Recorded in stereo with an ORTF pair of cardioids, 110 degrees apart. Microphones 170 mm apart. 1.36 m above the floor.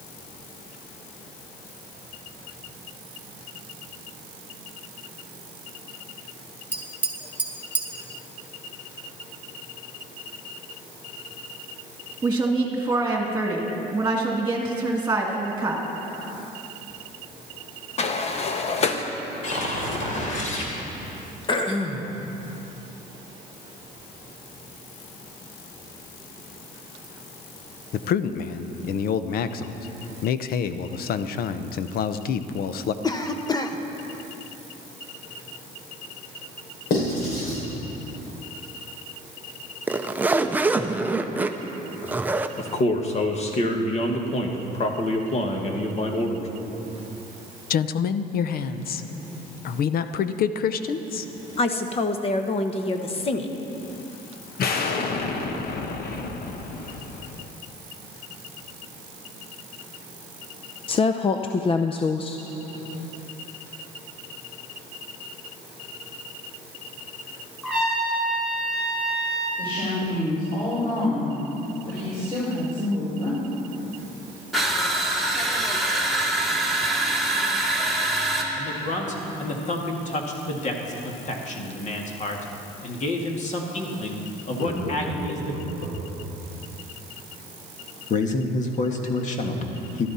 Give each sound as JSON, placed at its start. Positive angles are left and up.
{"t": 6.7, "sound": "tapping", "azimuth_deg": -10, "distance_m": 2.0}
{"t": 12.2, "sound": "a woman speaking", "azimuth_deg": -15, "distance_m": 2.5}
{"t": 18.0, "sound": "a sliding door", "azimuth_deg": 40, "distance_m": 1.0}
{"t": 19.4, "sound": "a whoosh", "azimuth_deg": 45, "distance_m": 3.0}
{"t": 21.5, "sound": "throat clearing", "azimuth_deg": 30, "distance_m": 1.5}
{"t": 27.9, "sound": "a man speaking", "azimuth_deg": 60, "distance_m": 0.7}
{"t": 33.0, "sound": "a cough", "azimuth_deg": 25, "distance_m": 1.1}
{"t": 36.9, "sound": "writing", "azimuth_deg": 70, "distance_m": 6.0}
{"t": 39.9, "sound": "a zipper", "azimuth_deg": -10, "distance_m": 0.6}
{"t": 42.6, "sound": "a man speaking", "azimuth_deg": 40, "distance_m": 1.8}
{"t": 47.7, "sound": "a woman speaking", "azimuth_deg": 60, "distance_m": 0.7}
{"t": 51.6, "sound": "a woman speaking", "azimuth_deg": 35, "distance_m": 1.2}
{"t": 54.6, "sound": "an explosion", "azimuth_deg": 65, "distance_m": 1.2}
{"t": 60.9, "sound": "a woman speaking", "azimuth_deg": 35, "distance_m": 0.6}
{"t": 67.6, "sound": "a trumpet", "azimuth_deg": 0, "distance_m": 5.0}
{"t": 69.6, "sound": "a woman speaking", "azimuth_deg": 30, "distance_m": 5.0}
{"t": 74.5, "sound": "crushing", "azimuth_deg": 0, "distance_m": 2.0}
{"t": 78.5, "sound": "a man speaking", "azimuth_deg": 45, "distance_m": 2.0}
{"t": 84.6, "sound": "laughter", "azimuth_deg": 65, "distance_m": 4.5}
{"t": 88.1, "sound": "a man speaking", "azimuth_deg": 45, "distance_m": 1.6}